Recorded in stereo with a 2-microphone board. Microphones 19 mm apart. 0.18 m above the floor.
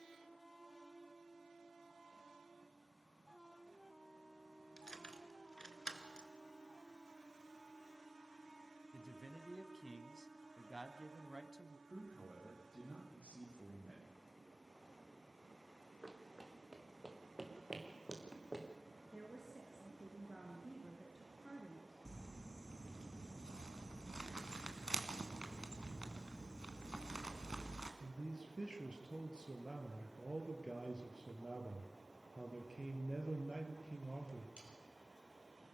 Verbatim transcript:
The divinity of kings, the God-given right to recruit, however, did not exceed forty men. There were six, including Brown and Beaver, that took part in it. And these fishers told Sir Lamorak all the guise of Sir Lamorak, how there came nether knight King Arthur.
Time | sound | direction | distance
4.8 | keys jangling | 45° left (ahead or behind) | 1.5 m
8.9 | a man speaking | 15° left (ahead or behind) | 1.2 m
11.9 | a man speaking | 75° right (ahead or behind) | 7.5 m
16.0 | running footsteps | 25° right (ahead or behind) | 3 m
19.1 | a woman speaking | 30° right (ahead or behind) | 3 m
22.1 | crumpling | 40° right (ahead or behind) | 2 m
28.0 | a man speaking | 50° right (ahead or behind) | 3.5 m
34.6 | sawing | 50° right (ahead or behind) | 5 m